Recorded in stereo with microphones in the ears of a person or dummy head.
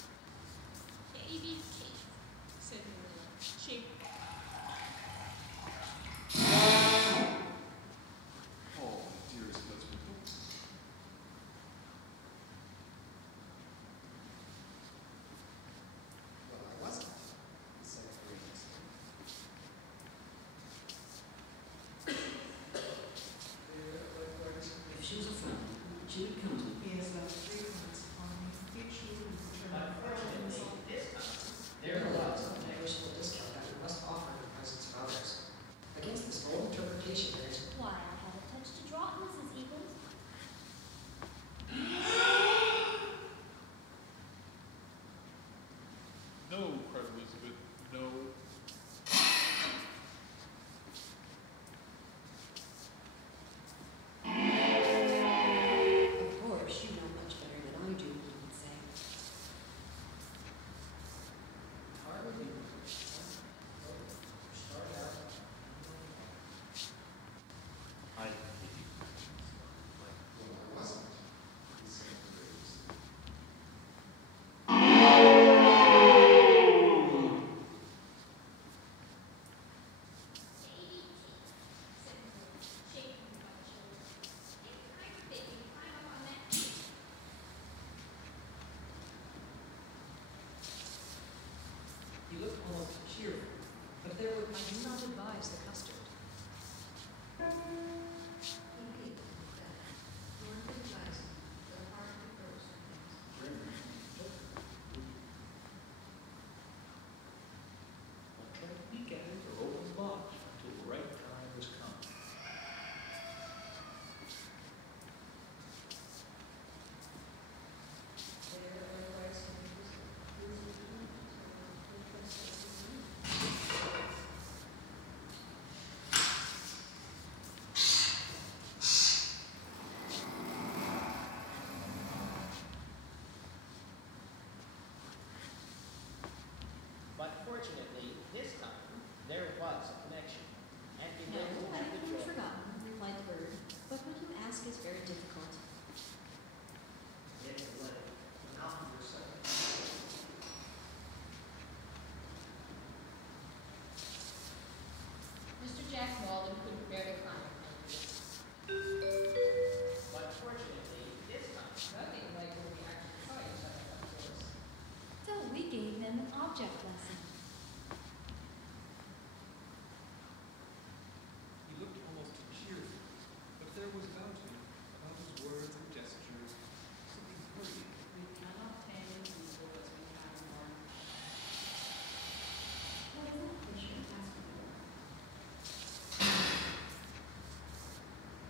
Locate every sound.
1.1 s a woman speaking: 30° right (ahead or behind), 0.6 m
4.0 s dripping: 70° left (ahead or behind), 2 m
6.3 s a drill: 40° right (ahead or behind), 1.6 m
8.7 s a man speaking: 10° left (ahead or behind), 0.7 m
10.2 s tape being pulled: 45° right (ahead or behind), 1.2 m
16.5 s a man speaking: 65° left (ahead or behind), 1.4 m
22.1 s a cough: 70° left (ahead or behind), 0.6 m
23.6 s a woman speaking: 60° left (ahead or behind), 1.5 m
24.9 s a man speaking: 50° left (ahead or behind), 1.7 m
26.8 s a woman speaking: 30° left (ahead or behind), 1.6 m
29.7 s a man speaking: 50° left (ahead or behind), 3 m
31.9 s a man speaking: 65° right (ahead or behind), 2.5 m
37.8 s a woman speaking: 30° right (ahead or behind), 0.8 m
41.7 s a gasp: 25° left (ahead or behind), 2.5 m
46.4 s a man speaking: 40° left (ahead or behind), 0.6 m
49.1 s a drill: 75° left (ahead or behind), 0.9 m
54.2 s a scream: 40° right (ahead or behind), 0.5 m
56.2 s a woman speaking: 30° right (ahead or behind), 0.8 m
61.9 s a man speaking: 10° left (ahead or behind), 1.8 m
68.2 s a man speaking: 5° left (ahead or behind), 0.6 m
70.3 s a man speaking: 55° right (ahead or behind), 2.5 m
74.7 s a scream: 20° left (ahead or behind), 0.5 m
80.6 s a woman speaking: 20° left (ahead or behind), 2.5 m
86.5 s a clunk: 15° right (ahead or behind), 0.5 m
92.3 s a man speaking: 45° left (ahead or behind), 1.4 m
94.5 s a woman speaking: 5° left (ahead or behind), 0.9 m
97.4 s a piano: 70° left (ahead or behind), 1.3 m
98.8 s a woman speaking: 20° right (ahead or behind), 2.5 m
103.2 s a man speaking: 60° left (ahead or behind), 1.2 m
108.4 s a man speaking: 40° left (ahead or behind), 0.9 m
112.0 s a bird: 75° right (ahead or behind), 1.4 m
118.4 s a woman speaking: 60° right (ahead or behind), 1.1 m
123.2 s writing: 55° left (ahead or behind), 2 m
129.6 s a zipper: 45° right (ahead or behind), 2.5 m
137.2 s a man speaking: 25° right (ahead or behind), 0.7 m
141.3 s a woman speaking: 20° left (ahead or behind), 0.8 m
147.3 s a man speaking: 60° right (ahead or behind), 1.6 m
149.4 s a gunshot: 15° left (ahead or behind), 2.5 m
155.6 s a woman speaking: 20° right (ahead or behind), 1.0 m
158.7 s a doorbell: 55° right (ahead or behind), 0.8 m
160.1 s a man speaking: 15° left (ahead or behind), 2.5 m
161.8 s a woman speaking: 15° left (ahead or behind), 1.7 m
165.2 s a woman speaking: 50° right (ahead or behind), 0.6 m
171.7 s a man speaking: 60° right (ahead or behind), 0.8 m
178.1 s a woman speaking: 50° left (ahead or behind), 1.1 m
180.9 s sawing: 60° right (ahead or behind), 1.3 m
183.1 s a woman speaking: 40° left (ahead or behind), 1.9 m
186.1 s a door slam: 45° right (ahead or behind), 2 m